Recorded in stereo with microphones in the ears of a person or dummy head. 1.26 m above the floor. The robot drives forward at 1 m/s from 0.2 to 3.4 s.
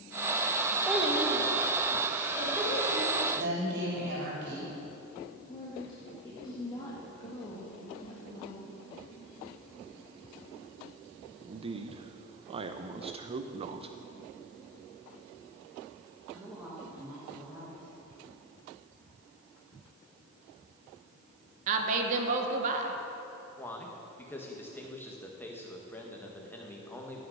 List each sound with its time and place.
0.9 s a child speaking: 5° right (ahead or behind), 0.6 m; by 3.2 s centre (ahead or behind), 3 m
3.3 s a woman speaking: 65° right (ahead or behind), 3.5 m
5.5 s a woman speaking: 20° left (ahead or behind), 1.7 m
11.4 s a man speaking: 35° right (ahead or behind), 0.8 m
16.3 s a woman speaking: 10° right (ahead or behind), 1.8 m
21.7 s a woman speaking: 40° right (ahead or behind), 1.0 m
23.6 s a man speaking: 10° left (ahead or behind), 1.7 m